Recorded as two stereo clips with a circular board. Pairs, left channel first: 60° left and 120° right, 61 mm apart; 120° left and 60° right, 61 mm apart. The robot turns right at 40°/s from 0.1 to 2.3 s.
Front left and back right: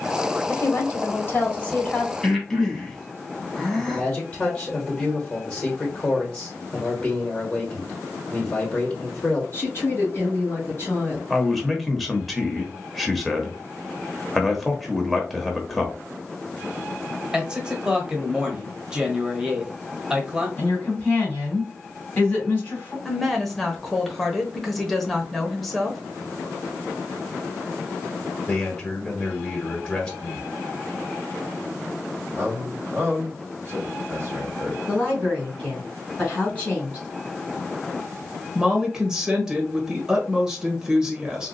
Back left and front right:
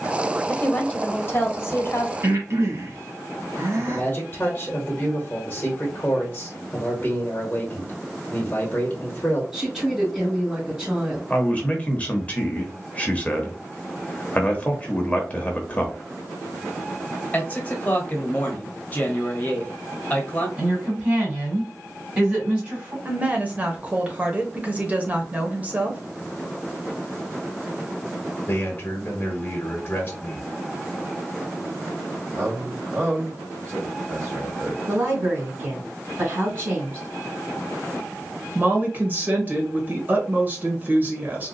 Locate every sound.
0.5 s a woman speaking: 60° left, 1.2 m; by 2.1 s 125° left, 1.2 m
2.2 s breathing: 25° right, 1.4 m; by 4.0 s 20° right, 1.4 m
3.8 s a man speaking: 100° left, 1.2 m
9.5 s a woman speaking: 20° left, 2.5 m
11.3 s a man speaking: 150° left, 1.0 m
17.3 s a man speaking: 170° left, 1.3 m
20.6 s a woman speaking: straight ahead, 2.5 m
23.1 s a woman speaking: 30° right, 0.9 m
28.5 s a man speaking: 130° left, 1.2 m
32.4 s a man speaking: 85° right, 1.7 m
34.9 s a woman speaking: 5° right, 2.5 m
38.5 s a woman speaking: 50° right, 1.3 m